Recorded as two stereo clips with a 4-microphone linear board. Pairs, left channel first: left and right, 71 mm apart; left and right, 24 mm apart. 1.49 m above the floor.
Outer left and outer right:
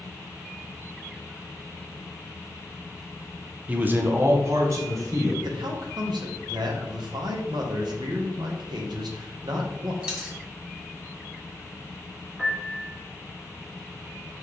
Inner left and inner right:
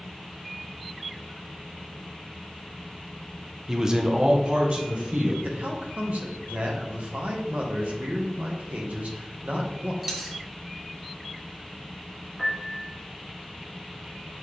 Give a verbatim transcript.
He was in all parts of the field. And how comes it that of the five mothers reared in my cages, not one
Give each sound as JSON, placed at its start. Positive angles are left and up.
{"t": 3.7, "sound": "a man speaking", "side_deg": -20, "distance_m": 0.9}
{"t": 5.4, "sound": "a man speaking", "side_deg": -85, "distance_m": 1.4}
{"t": 10.0, "sound": "a dropped coin", "side_deg": -10, "distance_m": 1.6}
{"t": 12.4, "sound": "a piano", "side_deg": 0, "distance_m": 2.0}